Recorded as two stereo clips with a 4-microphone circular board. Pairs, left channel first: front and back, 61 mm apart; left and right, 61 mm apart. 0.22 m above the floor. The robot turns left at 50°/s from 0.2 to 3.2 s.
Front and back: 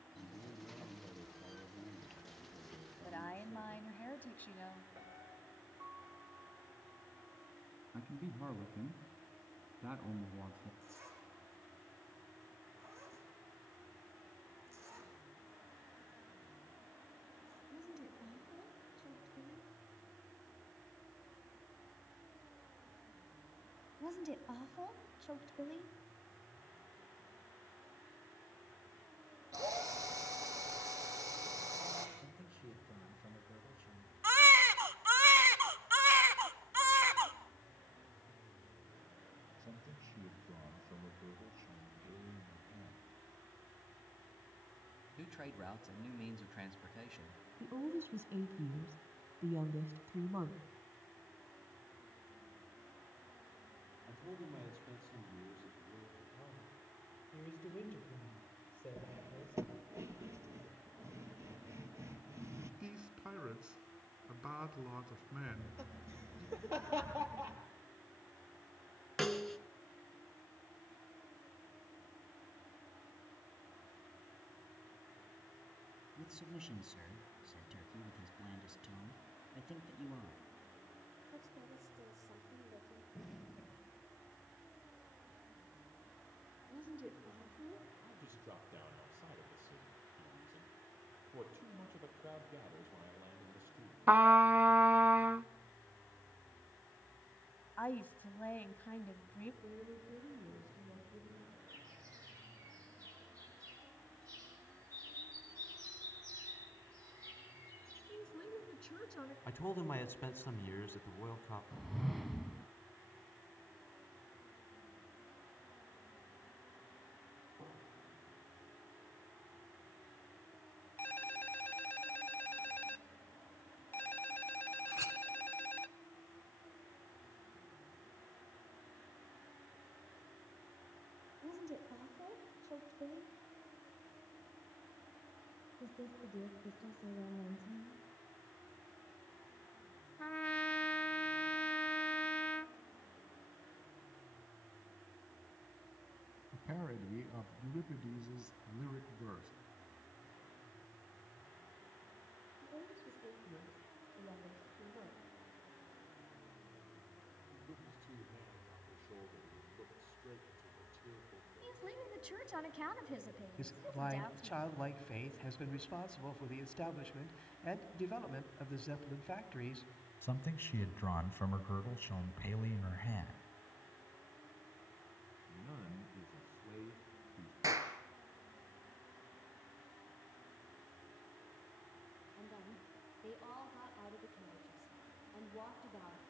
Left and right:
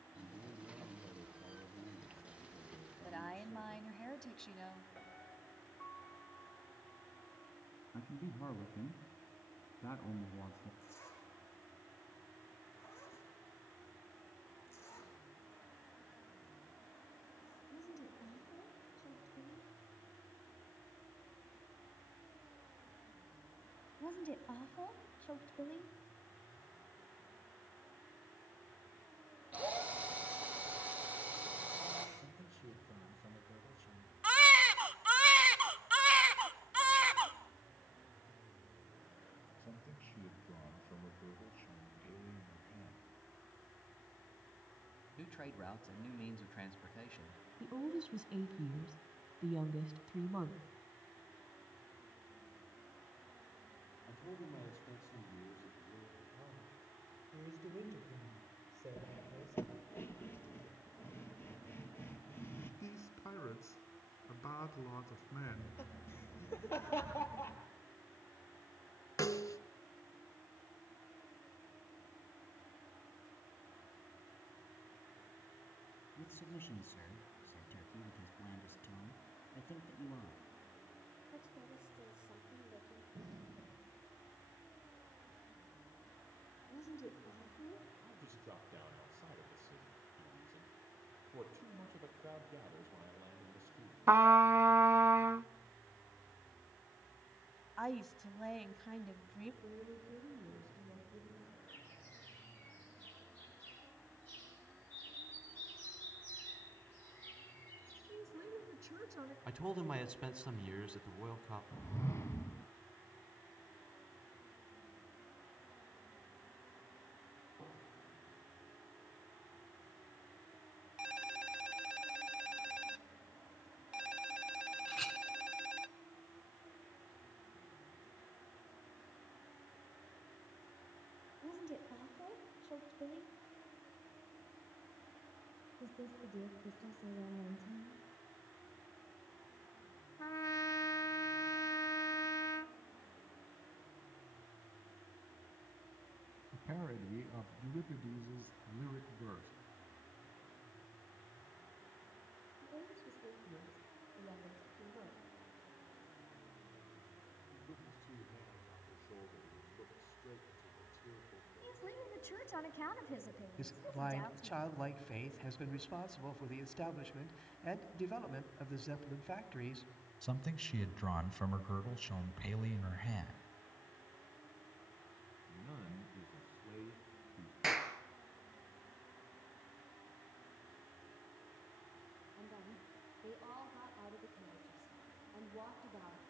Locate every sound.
0.1 s a man speaking: 25° right, 4.5 m; by 3.9 s 175° right, 4.5 m
3.0 s a woman speaking: 25° left, 1.2 m; by 4.8 s 15° left, 1.2 m
5.0 s a piano: 170° left, 2.5 m
7.9 s a man speaking: 115° left, 1.6 m
10.8 s a zipper: 140° left, 7 m
17.7 s a woman speaking: 105° left, 3.5 m
24.0 s a woman speaking: 100° left, 1.6 m
29.5 s a drill: 155° right, 5.5 m
32.2 s a man speaking: 110° right, 4.5 m
34.2 s a baby crying: 150° right, 1.1 m
39.6 s a man speaking: 155° left, 4.5 m
45.2 s a man speaking: 120° left, 1.5 m
47.6 s a woman speaking: 155° right, 1.5 m
54.1 s a man speaking: 135° left, 6.5 m
56.3 s a man speaking: 65° right, 7 m
59.0 s cutlery clinking: 145° left, 2.5 m
62.8 s a man speaking: 110° left, 1.9 m
65.5 s laughter: 140° left, 4.5 m
69.2 s a snare drum: 85° left, 1.2 m
76.2 s a man speaking: 110° left, 1.5 m
81.3 s a woman speaking: 160° right, 4 m
83.1 s an explosion: 90° right, 2.5 m
86.7 s a woman speaking: 120° left, 3 m
88.0 s a man speaking: 130° right, 5.5 m
94.1 s a trumpet: 125° right, 0.7 m
97.8 s a woman speaking: 5° left, 1.0 m
99.6 s a woman speaking: 130° right, 7 m
101.7 s a bird: 155° left, 8.5 m
108.1 s a woman speaking: 75° right, 2 m
109.5 s a man speaking: 30° right, 1.6 m
111.7 s a whoosh: 90° left, 0.8 m
117.6 s a piano: 170° right, 6.5 m
121.0 s a ringtone: 30° right, 0.6 m
124.9 s a clink: 175° left, 1.2 m
131.4 s a woman speaking: 165° right, 5.5 m
135.8 s a woman speaking: 105° right, 4 m
140.2 s a trumpet: 70° left, 0.6 m
146.5 s a man speaking: 115° right, 1.3 m
152.6 s a woman speaking: 125° right, 7 m
157.5 s a man speaking: 135° left, 7.5 m
161.6 s a woman speaking: 115° left, 1.9 m
163.6 s a man speaking: 35° left, 1.6 m
170.2 s a man speaking: 15° left, 1.4 m
175.5 s a man speaking: 140° right, 1.8 m
177.6 s a clap: 170° right, 3 m
182.4 s a woman speaking: 100° right, 7 m